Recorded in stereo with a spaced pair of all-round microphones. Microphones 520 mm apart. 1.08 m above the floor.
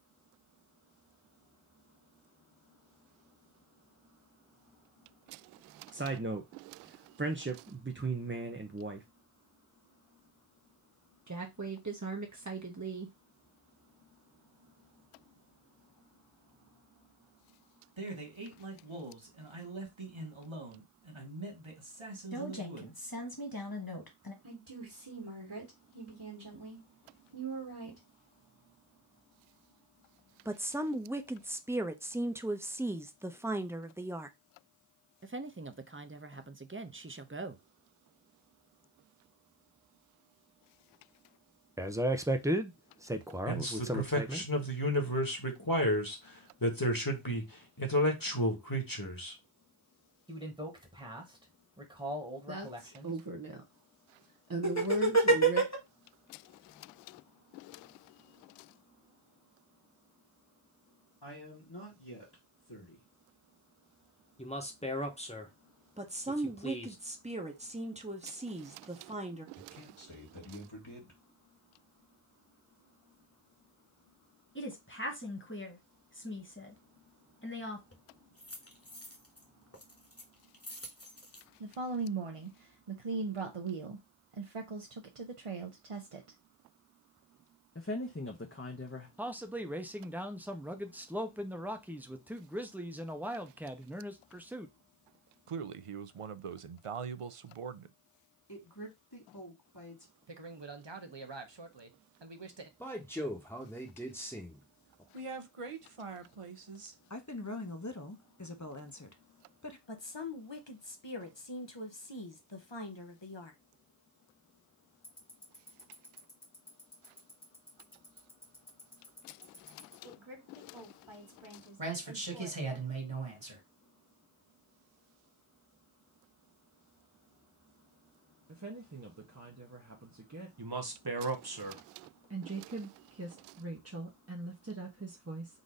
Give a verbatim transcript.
Side note, friendship between man and wife. Jack waved his arm excitedly. There they ate like wolves, and I left the inn alone, and I met the assassins Joe in the Jenkins wood. Sends me down a note. And I do see, Margaret, he began gently. You were right. But some wicked spirit seemed to have seized the finder of the ark. If anything of the kind ever happens again, she shall go. As I expected, said Quarles with some excitement. The perfection of the universe requires that there should be intellectual creatures. He would invoke the past, recall old That's recollections. That's over now. And the words were written. I am not yet thirty. You must bear up, sir. But some wicked spirit seemed to have seized the finder. I can't say that he ever did. It is passing queer, Smee said. And they all... The following morning, McLean brought the wheel, and Freckles took it to the trail to test it. If anything of the kind ever... Possibly racing down some rugged slope in the Rockies with two grizzlies and a wildcat in earnest pursuit. Clearly, he was one of those invaluable subordinates. It gripped the oak by its... Pickering would undoubtedly arrive shortly, and we wish to... By Jove, how they did sing. We have great fireplaces. I've been rowing a little, Isabel answered. But... But some wicked spirit seemed to have seized the finder of the ark. It gripped the oak by its branches... Ransford shook his head and made no answer. If anything of the kind ever happens again... You must bear up, sir. And Jacob kissed Rachel and lifted up his voice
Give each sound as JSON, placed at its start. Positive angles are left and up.
{"t": 5.9, "sound": "a man speaking", "side_deg": -25, "distance_m": 0.6}
{"t": 11.3, "sound": "a woman speaking", "side_deg": -35, "distance_m": 0.7}
{"t": 18.0, "sound": "a man speaking", "side_deg": -60, "distance_m": 1.8}
{"t": 22.3, "sound": "a woman speaking", "side_deg": 45, "distance_m": 1.4}
{"t": 24.4, "sound": "a woman speaking", "side_deg": -55, "distance_m": 1.6}
{"t": 30.4, "sound": "a woman speaking", "side_deg": -5, "distance_m": 0.5}
{"t": 35.2, "sound": "a woman speaking", "side_deg": -25, "distance_m": 0.6}
{"t": 41.8, "sound": "a man speaking", "side_deg": -5, "distance_m": 0.5}
{"t": 43.5, "sound": "a man speaking", "side_deg": 40, "distance_m": 1.4}
{"t": 50.3, "sound": "a man speaking", "side_deg": -10, "distance_m": 1.3}
{"t": 52.5, "sound": "a woman speaking", "side_deg": -40, "distance_m": 0.9}
{"t": 54.6, "sound": "laughter", "side_deg": 30, "distance_m": 1.5}
{"t": 61.2, "sound": "a man speaking", "side_deg": 50, "distance_m": 1.6}
{"t": 64.4, "sound": "a man speaking", "side_deg": 15, "distance_m": 0.9}
{"t": 66.0, "sound": "a woman speaking", "side_deg": -15, "distance_m": 0.9}
{"t": 69.6, "sound": "a man speaking", "side_deg": 70, "distance_m": 2.0}
{"t": 74.5, "sound": "a woman speaking", "side_deg": 20, "distance_m": 1.5}
{"t": 77.9, "sound": "keys jangling", "side_deg": 30, "distance_m": 1.0}
{"t": 81.6, "sound": "a woman speaking", "side_deg": -80, "distance_m": 0.8}
{"t": 87.8, "sound": "a woman speaking", "side_deg": 25, "distance_m": 0.6}
{"t": 89.2, "sound": "a man speaking", "side_deg": -5, "distance_m": 0.7}
{"t": 95.5, "sound": "a man speaking", "side_deg": -80, "distance_m": 0.6}
{"t": 98.5, "sound": "a woman speaking", "side_deg": 45, "distance_m": 1.8}
{"t": 100.3, "sound": "a man speaking", "side_deg": -55, "distance_m": 1.0}
{"t": 102.8, "sound": "a man speaking", "side_deg": 5, "distance_m": 0.9}
{"t": 105.1, "sound": "a woman speaking", "side_deg": -75, "distance_m": 0.9}
{"t": 107.1, "sound": "a woman speaking", "side_deg": 35, "distance_m": 0.8}
{"t": 109.9, "sound": "a woman speaking", "side_deg": 55, "distance_m": 1.0}
{"t": 115.0, "sound": "ticking", "side_deg": 45, "distance_m": 1.3}
{"t": 120.0, "sound": "a woman speaking", "side_deg": -60, "distance_m": 1.8}
{"t": 121.8, "sound": "a man speaking", "side_deg": -55, "distance_m": 2.0}
{"t": 128.5, "sound": "a woman speaking", "side_deg": -35, "distance_m": 0.9}
{"t": 130.6, "sound": "a man speaking", "side_deg": -45, "distance_m": 1.1}
{"t": 132.3, "sound": "a woman speaking", "side_deg": -30, "distance_m": 0.8}